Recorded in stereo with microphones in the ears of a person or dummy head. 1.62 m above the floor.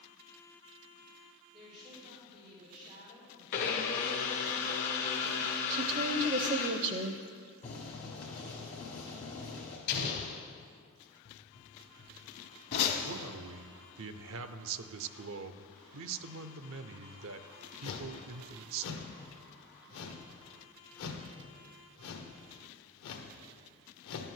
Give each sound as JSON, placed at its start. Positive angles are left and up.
{"t": 1.5, "sound": "a woman speaking", "side_deg": -5, "distance_m": 4.5}
{"t": 3.5, "sound": "a blender", "side_deg": 40, "distance_m": 1.1}
{"t": 5.7, "sound": "a woman speaking", "side_deg": -35, "distance_m": 0.6}
{"t": 7.6, "sound": "boiling", "side_deg": 30, "distance_m": 1.8}
{"t": 9.9, "sound": "an explosion", "side_deg": 50, "distance_m": 2.5}
{"t": 11.2, "sound": "a pop", "side_deg": 50, "distance_m": 1.5}
{"t": 13.0, "sound": "a man speaking", "side_deg": -70, "distance_m": 0.5}
{"t": 17.8, "sound": "a whoosh", "side_deg": 70, "distance_m": 1.3}